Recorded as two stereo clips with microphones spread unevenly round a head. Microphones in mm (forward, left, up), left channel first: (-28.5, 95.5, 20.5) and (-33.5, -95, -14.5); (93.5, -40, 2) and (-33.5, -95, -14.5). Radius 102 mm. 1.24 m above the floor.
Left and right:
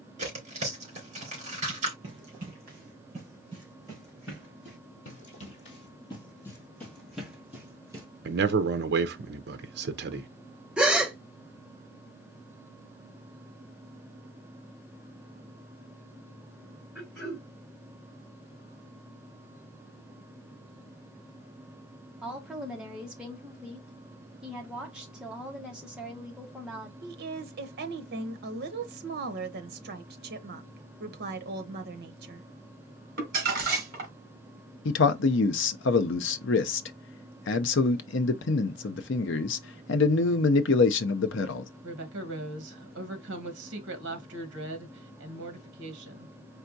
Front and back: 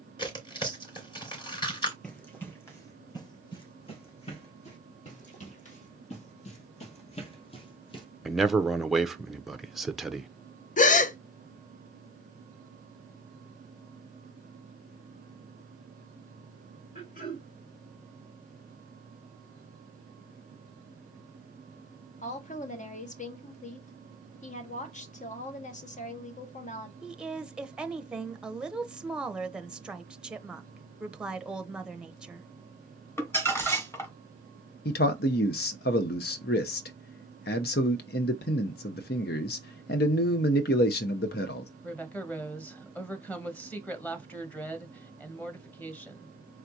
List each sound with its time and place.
0.2 s tearing paper: 30° right, 3.5 m
2.0 s running footsteps: 55° right, 3 m; by 4.8 s straight ahead, 3.5 m
5.0 s running footsteps: 45° left, 2.5 m; by 8.1 s 15° right, 2 m
8.2 s a man speaking: 70° right, 0.5 m
10.8 s a gasp: 5° right, 0.6 m
16.9 s throat clearing: 5° left, 3 m
22.2 s a woman speaking: 10° right, 1.1 m
27.0 s a woman speaking: 75° right, 0.8 m
33.2 s crumpling: 40° right, 2.0 m
34.9 s a man speaking: 50° left, 0.6 m
41.8 s a woman speaking: 55° right, 1.3 m